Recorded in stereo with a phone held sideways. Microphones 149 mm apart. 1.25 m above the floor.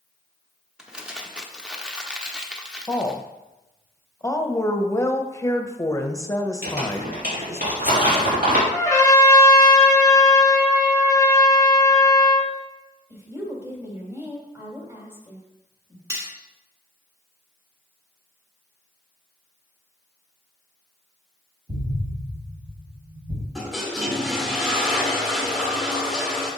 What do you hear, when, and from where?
0.8 s crumpling: 5° right (ahead or behind), 0.9 m
2.9 s a woman speaking: 20° left (ahead or behind), 0.8 m
6.6 s crumpling: 80° right, 3.5 m
8.7 s a trumpet: 20° left (ahead or behind), 1.9 m
13.1 s a woman speaking: 15° right (ahead or behind), 1.9 m
16.1 s cutlery clinking: 20° right (ahead or behind), 1.6 m
21.7 s an explosion: 60° right (ahead or behind), 2.5 m
23.6 s a toilet flushing: 5° right (ahead or behind), 2.0 m